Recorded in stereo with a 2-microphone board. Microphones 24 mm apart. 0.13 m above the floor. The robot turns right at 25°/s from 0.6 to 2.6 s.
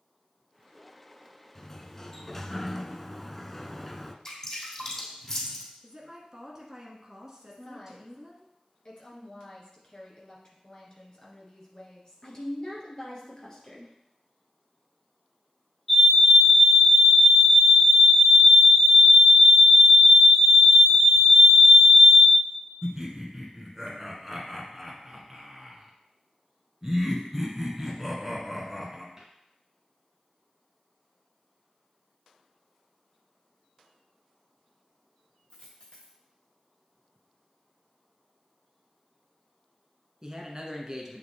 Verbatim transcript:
Is it my fault if I am called suddenly to England? It's unwise to carry electric lanterns under these waves. I do not advise the custard. He had another engagement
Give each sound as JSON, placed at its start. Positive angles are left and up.
{"t": 1.6, "sound": "a sliding door", "side_deg": 20, "distance_m": 0.5}
{"t": 4.2, "sound": "dripping", "side_deg": 25, "distance_m": 2.5}
{"t": 5.8, "sound": "a woman speaking", "side_deg": -25, "distance_m": 1.5}
{"t": 7.5, "sound": "a woman speaking", "side_deg": 30, "distance_m": 1.8}
{"t": 12.2, "sound": "a woman speaking", "side_deg": 25, "distance_m": 2.0}
{"t": 15.9, "sound": "a fire alarm", "side_deg": 30, "distance_m": 2.5}
{"t": 22.8, "sound": "laughter", "side_deg": 0, "distance_m": 1.3}
{"t": 29.2, "sound": "a cupboard door", "side_deg": -20, "distance_m": 2.5}
{"t": 35.5, "sound": "a dropped coin", "side_deg": 45, "distance_m": 3.0}
{"t": 40.2, "sound": "a man speaking", "side_deg": -25, "distance_m": 1.1}